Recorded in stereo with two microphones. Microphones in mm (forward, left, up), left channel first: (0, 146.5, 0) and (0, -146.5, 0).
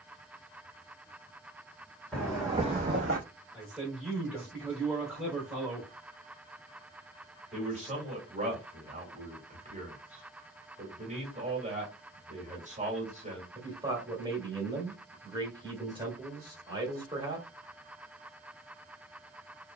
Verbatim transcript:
I send you just because you are a clever fellow. They were somewhat rough in outward appearance, but beneath all that, they had solid sense. Have you thought what may be in them? Great heathen temples, idols perhaps?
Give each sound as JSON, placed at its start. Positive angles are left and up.
{"t": 2.1, "sound": "footsteps", "side_deg": 0, "distance_m": 1.2}
{"t": 3.5, "sound": "a man speaking", "side_deg": 0, "distance_m": 1.1}
{"t": 7.5, "sound": "a man speaking", "side_deg": -25, "distance_m": 1.6}
{"t": 13.6, "sound": "a man speaking", "side_deg": -15, "distance_m": 1.1}